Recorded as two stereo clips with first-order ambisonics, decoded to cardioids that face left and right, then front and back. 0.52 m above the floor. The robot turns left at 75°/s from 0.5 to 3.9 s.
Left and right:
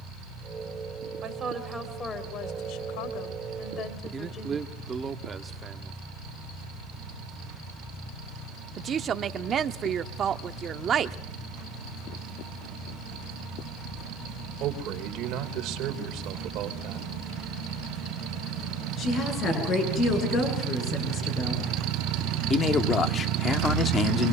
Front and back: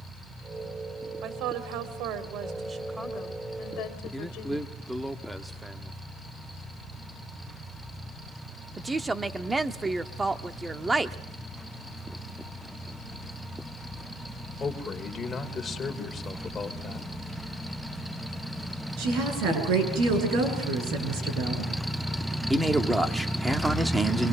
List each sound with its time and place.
1.2 s a woman speaking: 135° right, 2.5 m; by 4.7 s 25° left, 2.5 m
4.1 s a man speaking: 100° right, 1.0 m
8.8 s a woman speaking: 110° right, 0.8 m
14.6 s a man speaking: 70° right, 2.5 m
19.0 s a woman speaking: 150° left, 8 m
22.5 s a man speaking: 105° left, 1.2 m